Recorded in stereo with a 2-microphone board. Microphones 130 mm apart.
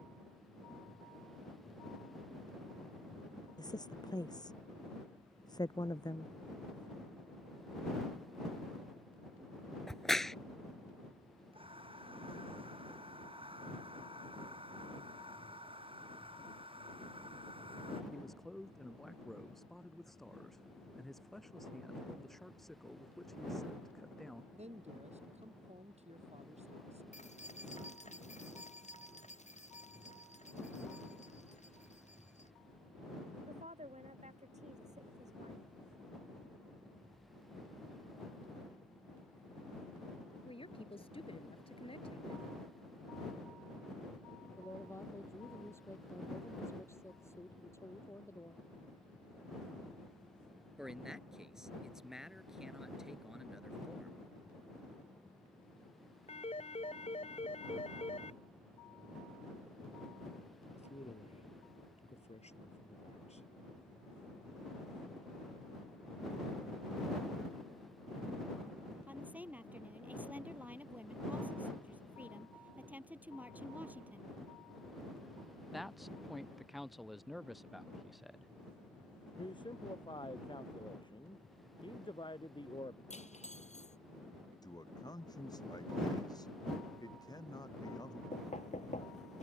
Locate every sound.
3.6 s a woman speaking: 30° left (ahead or behind)
9.9 s a crack: 5° left (ahead or behind)
11.5 s breathing: 40° right (ahead or behind)
18.1 s a man speaking: centre (ahead or behind)
24.5 s a woman speaking: 55° right (ahead or behind)
27.1 s keys jangling: 60° left (ahead or behind)
33.5 s a woman speaking: 55° right (ahead or behind)
40.5 s a woman speaking: 45° left (ahead or behind)
44.6 s a woman speaking: 20° left (ahead or behind)
50.8 s a man speaking: 5° right (ahead or behind)
56.3 s a phone ringing: 55° left (ahead or behind)
60.8 s a man speaking: 55° left (ahead or behind)
69.1 s a woman speaking: 10° right (ahead or behind)
75.7 s a man speaking: centre (ahead or behind)
79.4 s a man speaking: 35° left (ahead or behind)
83.1 s cutlery clinking: 60° left (ahead or behind)
84.6 s a man speaking: 30° left (ahead or behind)
88.3 s knocking: 60° left (ahead or behind)